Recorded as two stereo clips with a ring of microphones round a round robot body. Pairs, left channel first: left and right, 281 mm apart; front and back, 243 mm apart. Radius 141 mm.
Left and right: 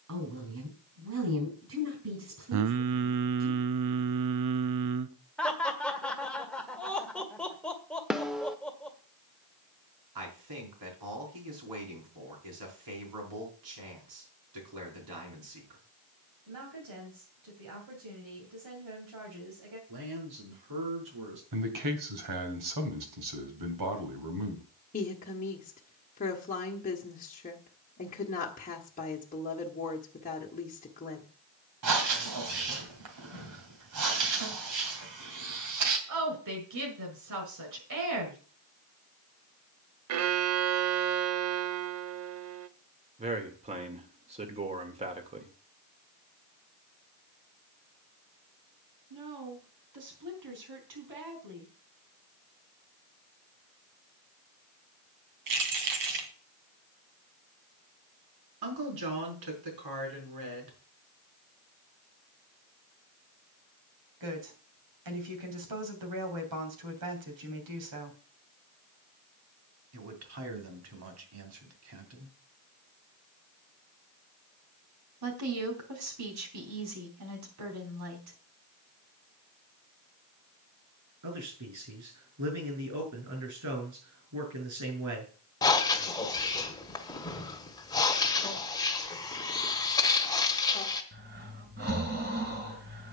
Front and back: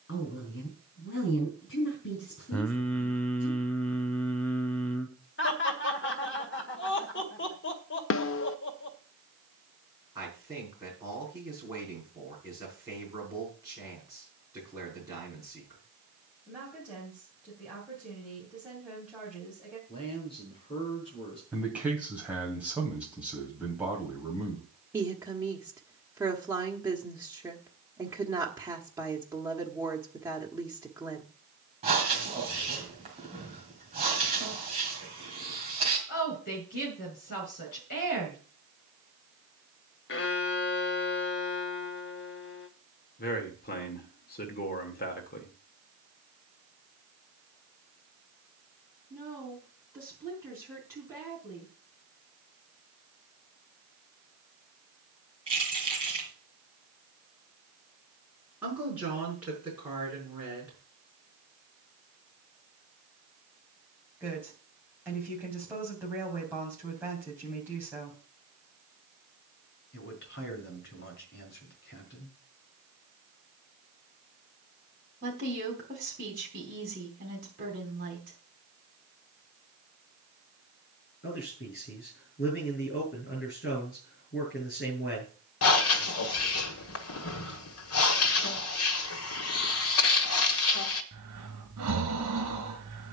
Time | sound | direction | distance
0.1 | a woman speaking | 55° right | 4.5 m
2.5 | singing | 85° right | 0.5 m
5.4 | laughter | 5° left | 1.8 m
8.1 | a snare drum | straight ahead | 0.6 m
10.2 | a man speaking | 100° right | 5 m
16.5 | a woman speaking | 95° right | 3 m
19.9 | a man speaking | 70° right | 5.5 m
21.5 | a man speaking | 95° right | 3 m
24.9 | a woman speaking | 110° left | 1.3 m
31.8 | breathing | 110° right | 2.5 m
36.1 | a woman speaking | 60° right | 5 m
40.1 | a violin | 50° right | 0.7 m
43.2 | a man speaking | 35° right | 1.6 m
49.1 | a woman speaking | 100° right | 4.5 m
55.5 | keys jangling | 110° right | 2.5 m
58.6 | a woman speaking | 95° right | 6 m
64.2 | a woman speaking | 100° right | 3 m
69.9 | a man speaking | 55° right | 3 m
75.2 | a woman speaking | 120° right | 4 m
81.2 | a man speaking | 60° right | 6.5 m
85.6 | breathing | 15° left | 1.3 m
91.1 | breathing | 145° right | 3 m